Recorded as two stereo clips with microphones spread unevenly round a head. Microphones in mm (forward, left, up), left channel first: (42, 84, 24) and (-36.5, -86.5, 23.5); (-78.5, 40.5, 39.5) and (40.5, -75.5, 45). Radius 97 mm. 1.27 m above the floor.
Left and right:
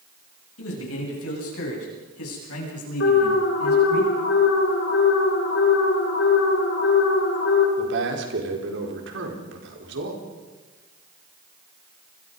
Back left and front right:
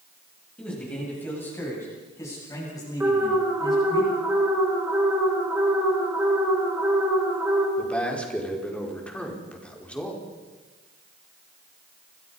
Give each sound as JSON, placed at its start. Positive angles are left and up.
{"t": 0.6, "sound": "a man speaking", "azimuth_deg": 50, "distance_m": 7.0}
{"t": 3.0, "sound": "an alarm", "azimuth_deg": 35, "distance_m": 4.0}
{"t": 7.8, "sound": "a man speaking", "azimuth_deg": -140, "distance_m": 4.5}